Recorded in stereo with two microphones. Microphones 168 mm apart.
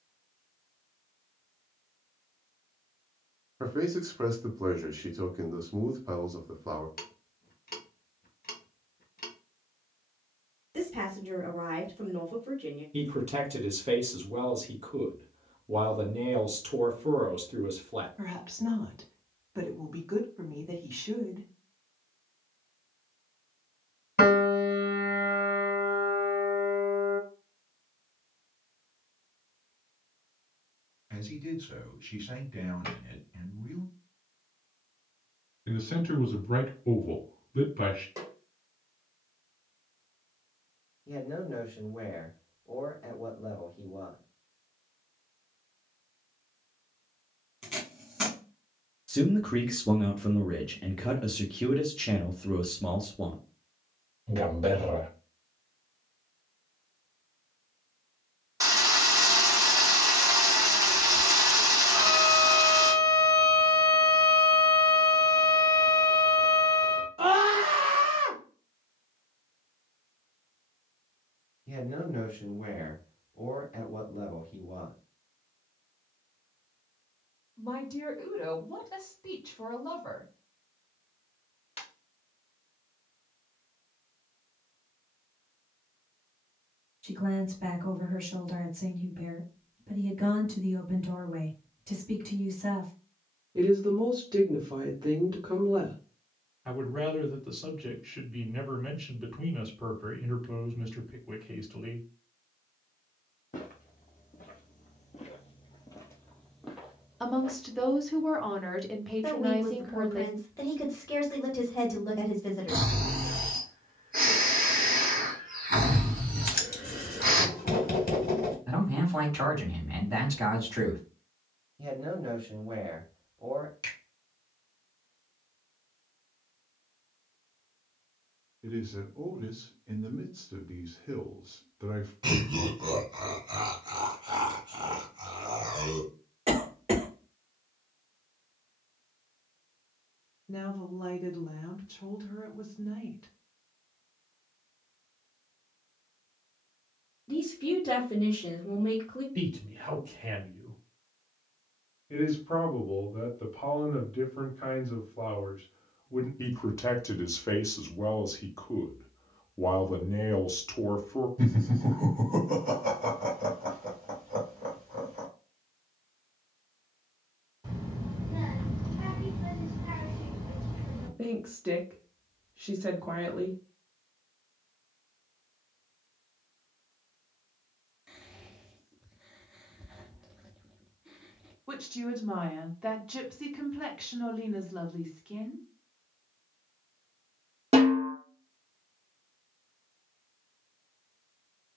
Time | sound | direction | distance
3.6 | a man speaking | 20° right (ahead or behind) | 0.6 m
7.0 | ticking | 70° left (ahead or behind) | 0.6 m
10.7 | a woman speaking | 45° right (ahead or behind) | 1.3 m
12.9 | a man speaking | 45° right (ahead or behind) | 1.3 m
18.2 | a woman speaking | 20° right (ahead or behind) | 1.0 m
24.2 | a piano | 80° left | 1.5 m
31.1 | a man speaking | 30° right (ahead or behind) | 1.9 m
32.8 | a drawer | 75° left (ahead or behind) | 1.3 m
35.7 | a man speaking | 60° left (ahead or behind) | 1.8 m
38.2 | a snare drum | 20° right (ahead or behind) | 1.1 m
41.1 | a man speaking | 20° left (ahead or behind) | 1.0 m
47.6 | tape being pulled | centre (ahead or behind) | 1.1 m
49.1 | a man speaking | 5° left (ahead or behind) | 0.6 m
54.3 | a man speaking | 40° right (ahead or behind) | 1.8 m
58.6 | a drill | 20° right (ahead or behind) | 0.9 m
61.9 | a violin | 25° right (ahead or behind) | 0.6 m
67.2 | a scream | 35° right (ahead or behind) | 1.1 m
71.7 | a man speaking | 55° left (ahead or behind) | 1.8 m
77.6 | a woman speaking | 25° left (ahead or behind) | 1.3 m
81.8 | a ringtone | 40° left (ahead or behind) | 1.3 m
87.0 | a woman speaking | 60° right (ahead or behind) | 1.9 m
93.5 | a woman speaking | 25° right (ahead or behind) | 0.9 m
96.7 | a man speaking | 5° right (ahead or behind) | 1.7 m
103.5 | footsteps | 55° left (ahead or behind) | 1.4 m
107.2 | a woman speaking | centre (ahead or behind) | 0.6 m
109.2 | a woman speaking | 20° left (ahead or behind) | 1.0 m
112.7 | snoring | 60° right (ahead or behind) | 1.8 m
116.5 | writing | 80° left | 1.4 m
118.7 | a man speaking | 15° right (ahead or behind) | 1.7 m
121.8 | a man speaking | 30° right (ahead or behind) | 0.9 m
123.8 | a finger snap | 25° left (ahead or behind) | 1.0 m
128.6 | a man speaking | 15° right (ahead or behind) | 0.6 m
132.2 | laughter | 25° right (ahead or behind) | 0.8 m
136.5 | a cough | 40° right (ahead or behind) | 1.1 m
140.5 | a woman speaking | 20° left (ahead or behind) | 0.9 m
147.3 | a woman speaking | 25° left (ahead or behind) | 1.0 m
149.3 | a man speaking | 50° right (ahead or behind) | 1.6 m
152.1 | a man speaking | 45° left (ahead or behind) | 1.4 m
156.4 | a man speaking | 20° left (ahead or behind) | 0.7 m
161.4 | laughter | 60° right (ahead or behind) | 1.8 m
167.6 | a child speaking | 25° right (ahead or behind) | 1.9 m
171.2 | a woman speaking | 10° right (ahead or behind) | 0.7 m
178.1 | whispering | 5° right (ahead or behind) | 0.6 m
181.7 | a woman speaking | 5° right (ahead or behind) | 1.0 m
187.7 | a snare drum | 40° right (ahead or behind) | 1.2 m